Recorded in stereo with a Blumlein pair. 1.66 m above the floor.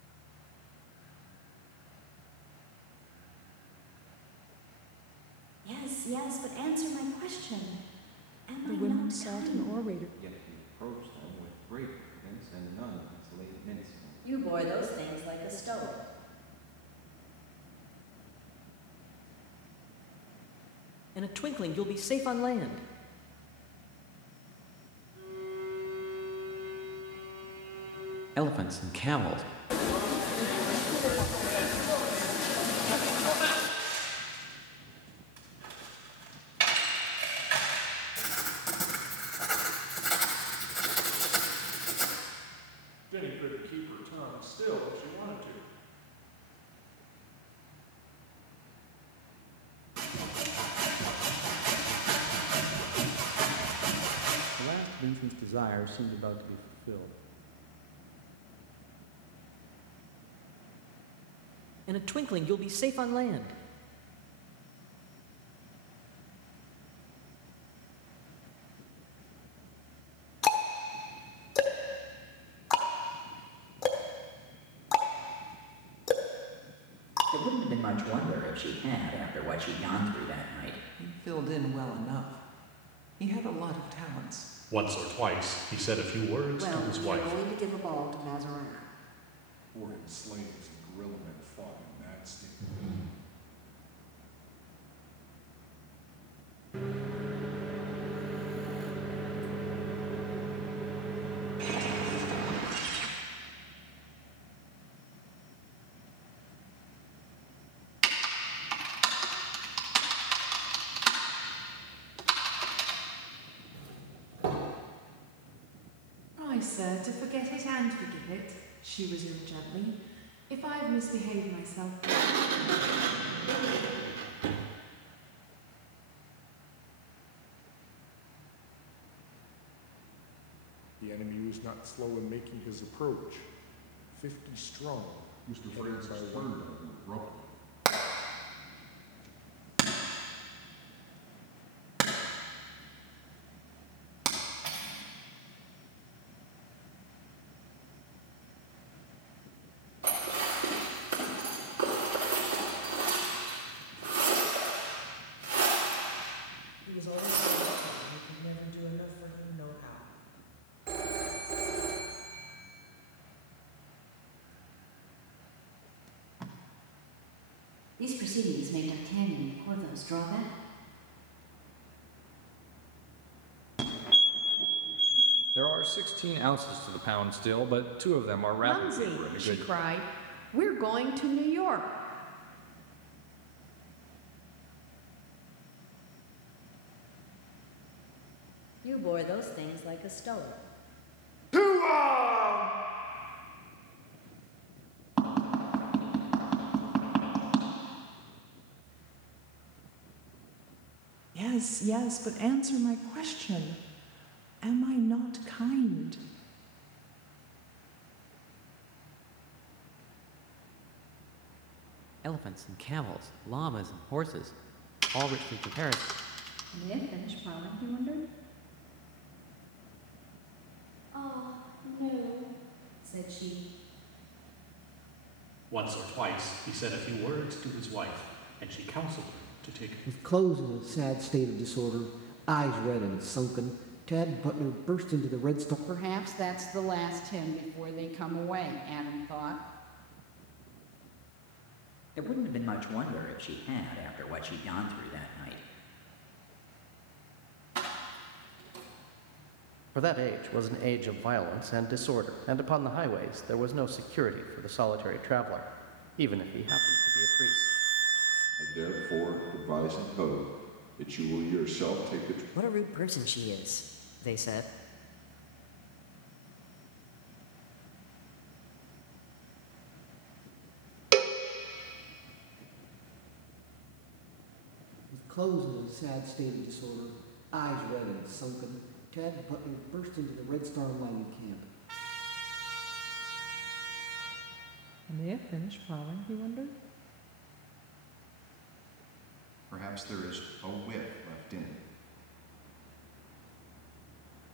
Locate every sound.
5.7 s a woman speaking: 55° right, 2 m
8.7 s a woman speaking: 10° right, 0.8 m
10.2 s a man speaking: 50° right, 1.7 m
14.2 s a woman speaking: 70° right, 2 m
21.1 s a man speaking: 30° left, 0.9 m
25.1 s a violin: 65° right, 1.7 m
28.4 s a man speaking: 5° right, 1.1 m
29.7 s frying: 30° left, 1.0 m
33.8 s dishes clattering: 60° right, 2.5 m
38.1 s writing: straight ahead, 1.6 m
43.1 s a man speaking: 70° right, 2 m
50.0 s sawing: 45° right, 1.6 m
54.6 s a man speaking: 65° right, 0.6 m
61.9 s a man speaking: 45° right, 0.5 m
70.4 s ticking: 30° left, 1.2 m
77.3 s a man speaking: 40° right, 2 m
81.0 s a woman speaking: 30° right, 1.5 m
84.7 s a man speaking: 20° right, 1.9 m
86.6 s a woman speaking: 30° right, 1.8 m
89.7 s a man speaking: 35° right, 1.8 m
92.6 s breathing: 20° right, 1.8 m
96.7 s a microwave: 10° right, 0.9 m
101.6 s a whoosh: 45° right, 1.7 m
108.0 s typing on a keyboard: 30° right, 1.1 m
113.7 s a doorbell: 60° right, 2 m
116.4 s a woman speaking: 60° right, 1.7 m
122.0 s a sliding door: 55° right, 0.8 m
131.0 s a man speaking: 55° left, 0.8 m
135.5 s a man speaking: 30° right, 2.5 m
137.8 s hammering: 35° right, 1.6 m
144.6 s cutlery clinking: 60° right, 2.5 m
150.0 s dishes clattering: 70° right, 2 m
156.9 s a woman speaking: 65° left, 1.5 m
160.9 s a phone ringing: 40° right, 1.9 m
166.1 s tape being pulled: 10° right, 1.0 m
168.0 s a woman speaking: 65° right, 1.6 m
173.8 s a fire alarm: 10° right, 1.4 m
175.6 s a man speaking: 55° right, 0.5 m
178.6 s a woman speaking: 45° right, 0.8 m
188.8 s a woman speaking: 55° left, 0.7 m
191.5 s a shout: 10° left, 1.3 m
195.2 s tapping: 20° right, 2 m
201.3 s a woman speaking: 25° right, 1.2 m
212.2 s a man speaking: 25° right, 0.6 m
215.0 s typing on a keyboard: 15° right, 1.0 m
216.7 s a woman speaking: 25° right, 1.6 m
221.1 s a woman speaking: 65° right, 1.5 m
225.7 s a man speaking: 50° right, 2 m
230.1 s a man speaking: 20° right, 0.8 m
235.9 s a woman speaking: 40° right, 1.2 m
242.2 s a man speaking: 45° left, 1.0 m
247.8 s keys jangling: 60° right, 1.7 m
249.9 s a man speaking: 55° right, 0.6 m
256.7 s a violin: 65° right, 0.6 m
258.6 s a man speaking: 50° right, 1.8 m
262.6 s a man speaking: 60° left, 0.5 m
271.1 s a cowbell: 45° right, 0.6 m
275.1 s a man speaking: 60° right, 1.4 m
281.9 s a trumpet: 40° right, 2.5 m
285.1 s a woman speaking: 15° right, 0.6 m
289.7 s a man speaking: 20° right, 2 m